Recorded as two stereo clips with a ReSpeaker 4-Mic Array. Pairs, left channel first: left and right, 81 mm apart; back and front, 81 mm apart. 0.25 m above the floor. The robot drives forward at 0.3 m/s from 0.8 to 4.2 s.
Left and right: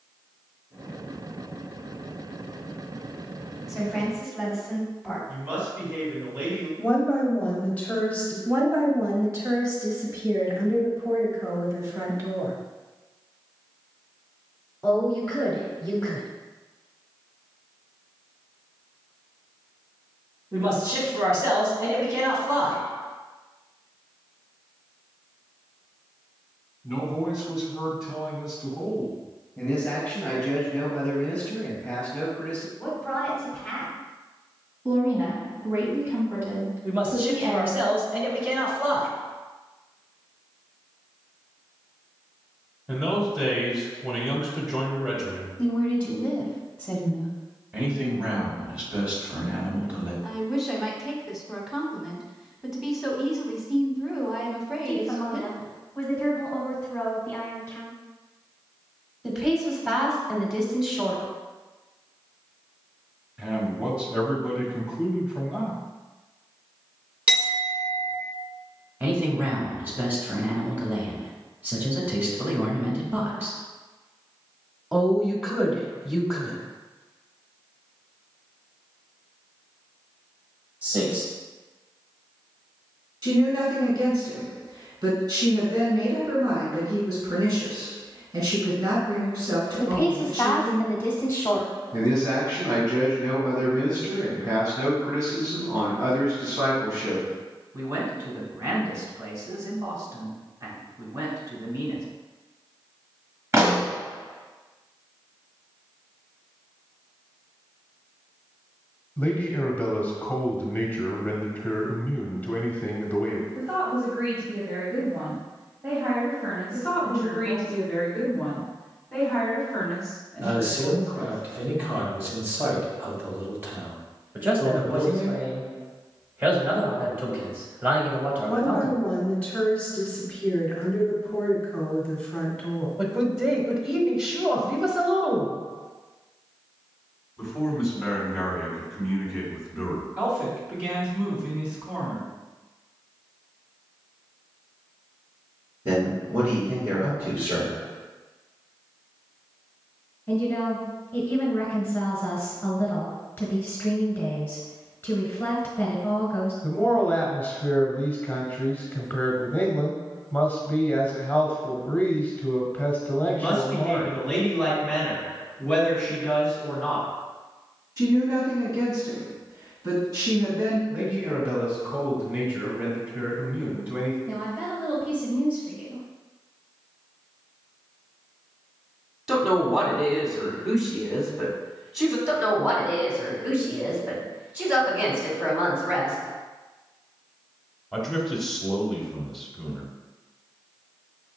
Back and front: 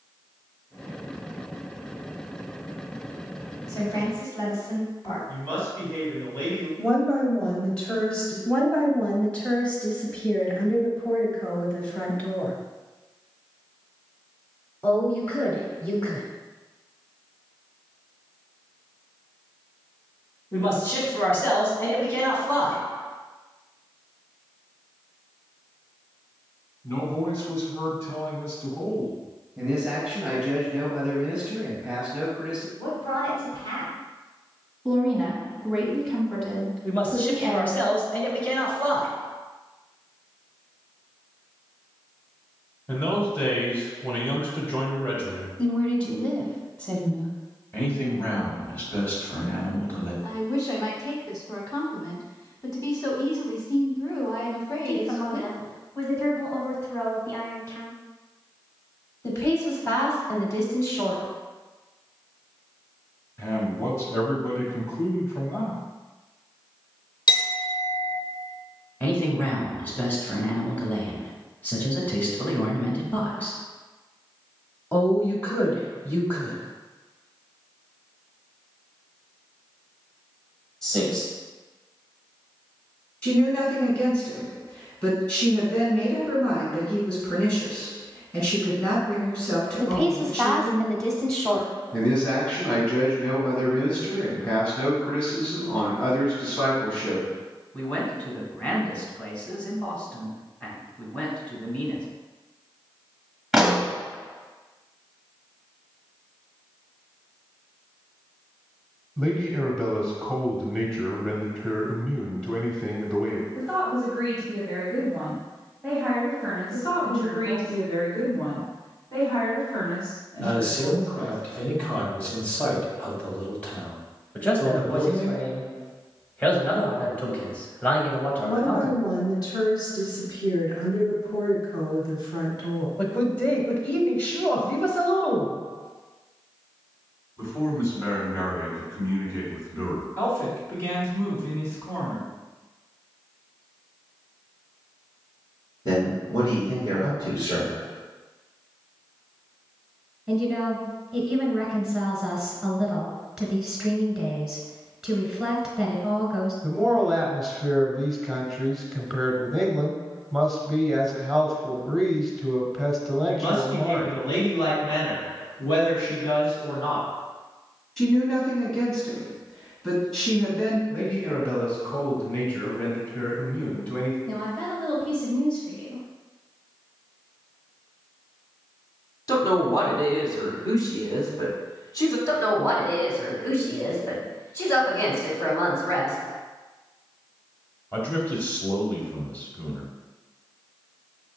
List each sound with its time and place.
3.7 s a woman speaking: 170° right, 1.9 m
5.3 s a woman speaking: 135° right, 1.6 m
6.8 s a woman speaking: 120° left, 1.0 m
8.4 s a woman speaking: 115° right, 1.2 m
14.8 s a woman speaking: 145° left, 1.0 m
20.5 s a man speaking: 125° right, 1.9 m
26.8 s a man speaking: 175° right, 1.4 m
29.6 s a man speaking: 60° left, 1.6 m
32.8 s a woman speaking: 170° left, 1.6 m
34.9 s a woman speaking: 90° right, 1.7 m
36.8 s a man speaking: 130° right, 1.0 m
42.9 s a man speaking: 170° right, 1.3 m
45.6 s a woman speaking: 120° left, 1.1 m
47.7 s a man speaking: 140° right, 1.7 m
50.2 s a woman speaking: 170° right, 1.3 m
54.9 s a woman speaking: 155° left, 1.4 m
59.2 s a woman speaking: 170° right, 1.2 m
63.4 s a man speaking: 155° right, 1.2 m
67.3 s a clink: 160° right, 1.6 m
69.0 s a man speaking: 130° right, 1.1 m
74.9 s a woman speaking: 170° right, 1.0 m
80.8 s a man speaking: 100° right, 1.0 m
83.2 s a woman speaking: 105° right, 1.9 m
89.8 s a woman speaking: 105° left, 1.0 m
91.9 s a man speaking: 110° right, 1.6 m
97.7 s a man speaking: 110° right, 1.5 m
103.5 s a pop: 80° right, 1.0 m
109.2 s a man speaking: 110° left, 1.1 m
113.5 s a woman speaking: 100° right, 1.6 m
116.7 s a woman speaking: straight behind, 1.6 m
120.4 s a man speaking: 120° right, 1.7 m
124.3 s a man speaking: 130° right, 1.0 m
128.4 s a woman speaking: 165° left, 1.6 m
133.0 s a woman speaking: 155° right, 0.9 m
137.4 s a man speaking: 165° right, 2.0 m
140.2 s a man speaking: 150° right, 1.9 m
145.8 s a man speaking: 135° right, 1.9 m
150.3 s a woman speaking: 70° left, 1.3 m
156.6 s a man speaking: 90° left, 0.9 m
163.2 s a woman speaking: straight behind, 2.0 m
168.0 s a woman speaking: 95° right, 1.9 m
170.9 s a man speaking: 130° right, 1.2 m
174.3 s a woman speaking: 120° right, 1.1 m
179.3 s a woman speaking: 175° right, 1.5 m
182.3 s a woman speaking: 145° right, 1.7 m
187.9 s a man speaking: 175° left, 0.9 m